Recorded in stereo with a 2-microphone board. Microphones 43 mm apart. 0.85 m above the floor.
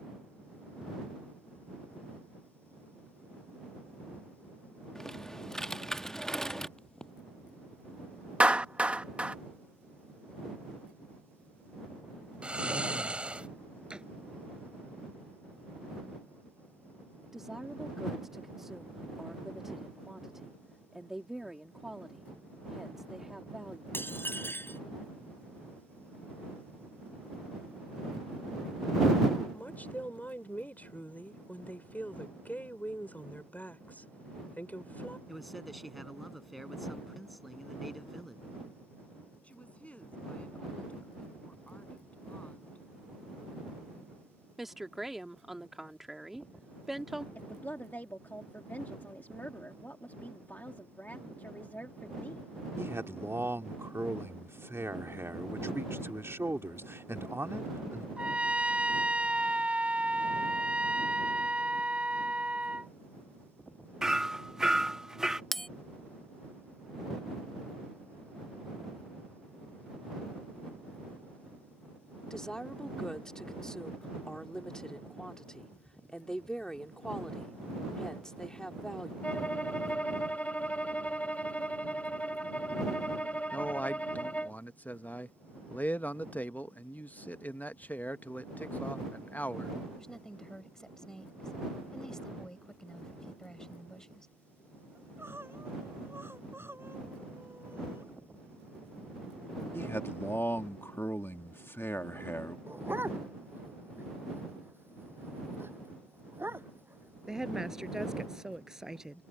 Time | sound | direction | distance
5.0 | typing on a keyboard | 15° left (ahead or behind) | ?
6.8 | a crack | 15° left (ahead or behind) | ?
8.4 | a clap | 30° right (ahead or behind) | ?
12.4 | snoring | 25° right (ahead or behind) | ?
13.9 | a door slam | 20° right (ahead or behind) | ?
17.3 | a woman speaking | 10° right (ahead or behind) | ?
23.9 | dishes clattering | 60° left (ahead or behind) | ?
29.5 | a woman speaking | 40° left (ahead or behind) | ?
35.3 | a man speaking | centre (ahead or behind) | ?
39.4 | a woman speaking | 30° left (ahead or behind) | ?
44.6 | a woman speaking | 5° right (ahead or behind) | ?
47.4 | a woman speaking | 45° left (ahead or behind) | ?
52.8 | a man speaking | 80° right | ?
58.2 | a trumpet | 30° right (ahead or behind) | ?
64.0 | hammering | 15° right (ahead or behind) | ?
65.5 | a bell | 5° left (ahead or behind) | ?
72.3 | a woman speaking | 15° left (ahead or behind) | ?
79.2 | a violin | 35° left (ahead or behind) | ?
83.5 | a man speaking | 40° left (ahead or behind) | ?
90.0 | a woman speaking | 15° left (ahead or behind) | ?
95.0 | crying | 65° right (ahead or behind) | ?
99.7 | a man speaking | 60° left (ahead or behind) | ?
102.7 | a dog barking | 60° right (ahead or behind) | ?
107.3 | a woman speaking | 10° right (ahead or behind) | ?